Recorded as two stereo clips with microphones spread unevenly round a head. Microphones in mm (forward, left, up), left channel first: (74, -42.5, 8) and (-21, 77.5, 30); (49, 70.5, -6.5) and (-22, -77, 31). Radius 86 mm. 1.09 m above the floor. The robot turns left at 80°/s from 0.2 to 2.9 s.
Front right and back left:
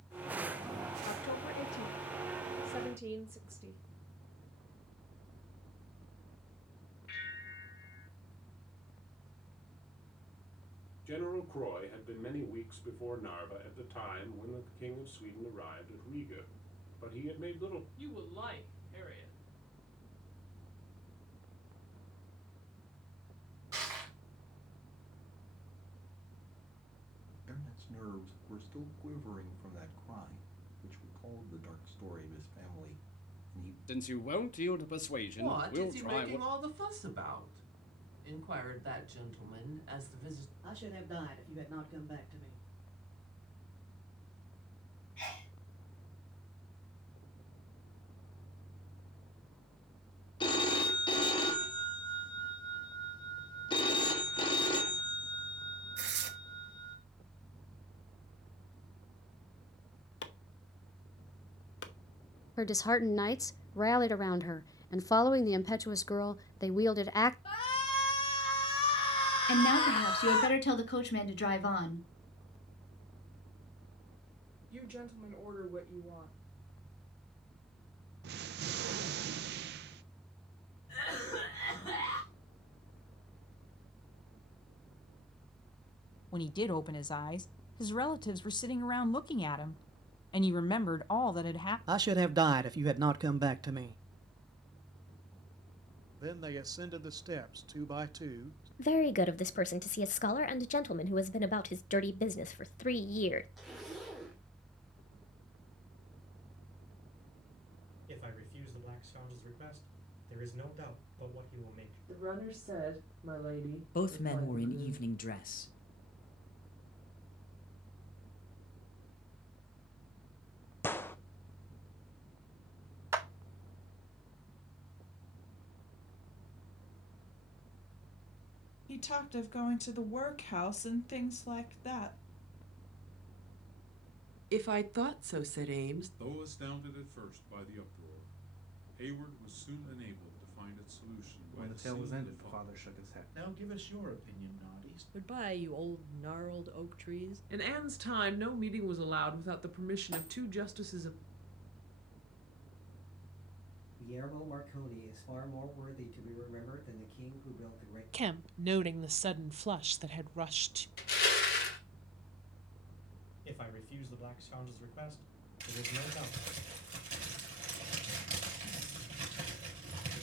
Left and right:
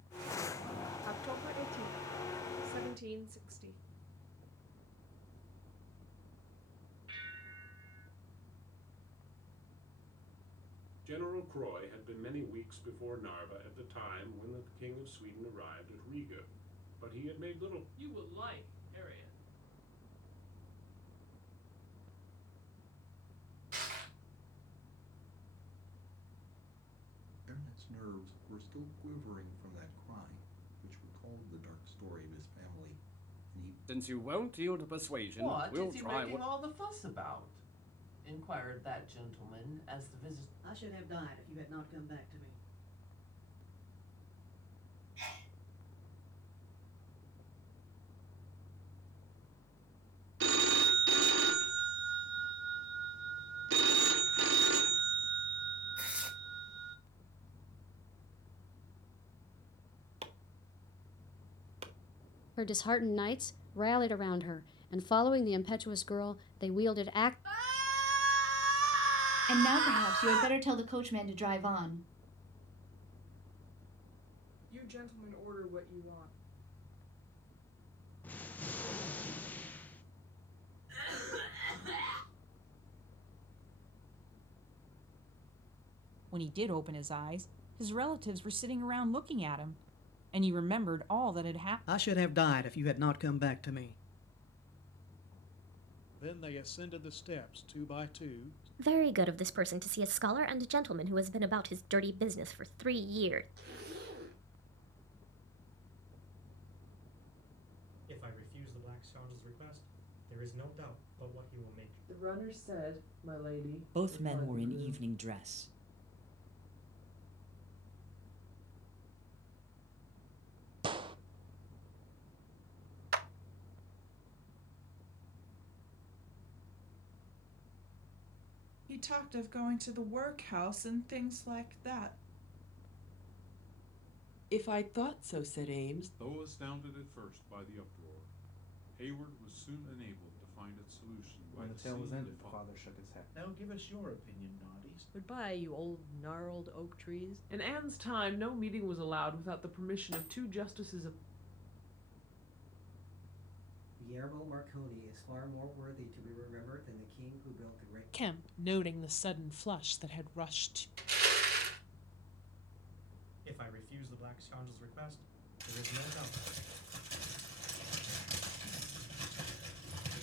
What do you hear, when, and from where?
1.1 s a woman speaking: 5° right, 1.6 m; by 3.8 s 155° right, 1.6 m
7.1 s a bell: 50° right, 1.5 m
11.1 s a man speaking: 130° right, 3.5 m
18.0 s a woman speaking: 135° right, 4 m
23.7 s crushing: 160° right, 3 m
27.5 s a man speaking: 150° right, 2 m
33.9 s a man speaking: 30° right, 0.9 m
35.4 s a woman speaking: 160° left, 3 m
40.6 s a man speaking: 155° right, 2.5 m
45.2 s a sneeze: 135° right, 2.5 m
50.4 s a phone ringing: 120° right, 0.9 m
56.0 s tearing paper: 160° left, 1.2 m
60.2 s chopping: 60° right, 1.0 m
62.6 s a woman speaking: 10° left, 0.5 m
67.5 s a shout: 110° right, 1.9 m
69.5 s a woman speaking: 65° right, 1.8 m
74.7 s a woman speaking: 150° right, 3.5 m
78.2 s an explosion: 140° left, 0.5 m
80.9 s a cough: 120° right, 4 m
86.3 s a woman speaking: 60° right, 0.5 m
91.9 s a man speaking: 60° left, 0.6 m
96.2 s a man speaking: 65° left, 0.7 m
98.8 s a woman speaking: 95° right, 0.6 m
103.6 s a zipper: 145° right, 1.7 m
108.1 s a man speaking: 175° right, 5 m
112.1 s a woman speaking: 175° right, 2.5 m
114.0 s a man speaking: 60° right, 1.0 m
120.8 s a gunshot: 70° right, 0.5 m
123.1 s a clap: 155° right, 0.7 m
128.9 s a woman speaking: 80° right, 1.2 m
134.5 s a woman speaking: 120° left, 0.8 m
136.2 s a man speaking: 160° left, 1.6 m
141.5 s a man speaking: 115° left, 0.9 m
143.3 s a man speaking: 140° left, 2.5 m
145.1 s a woman speaking: 130° left, 0.7 m
147.5 s a woman speaking: 160° left, 1.1 m
150.1 s a dropped coin: 170° right, 4.5 m
154.0 s a man speaking: 105° right, 2.5 m
158.1 s a woman speaking: 85° left, 0.5 m
161.0 s crushing: 95° right, 1.3 m
163.4 s a man speaking: 100° right, 2.5 m
165.6 s crumpling: 170° right, 5 m